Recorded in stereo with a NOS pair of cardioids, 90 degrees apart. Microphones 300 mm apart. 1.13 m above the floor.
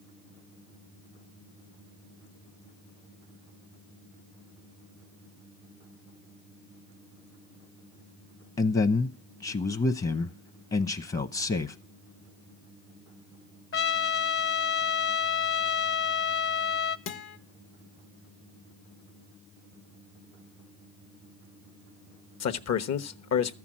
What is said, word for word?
And then she was with him, and she felt safe. Such persons are as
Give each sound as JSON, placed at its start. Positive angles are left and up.
{"t": 8.6, "sound": "a man speaking", "azimuth_deg": 25, "distance_m": 0.8}
{"t": 13.7, "sound": "a trumpet", "azimuth_deg": 45, "distance_m": 0.9}
{"t": 17.1, "sound": "a guitar", "azimuth_deg": 65, "distance_m": 1.2}
{"t": 22.4, "sound": "a man speaking", "azimuth_deg": 60, "distance_m": 1.1}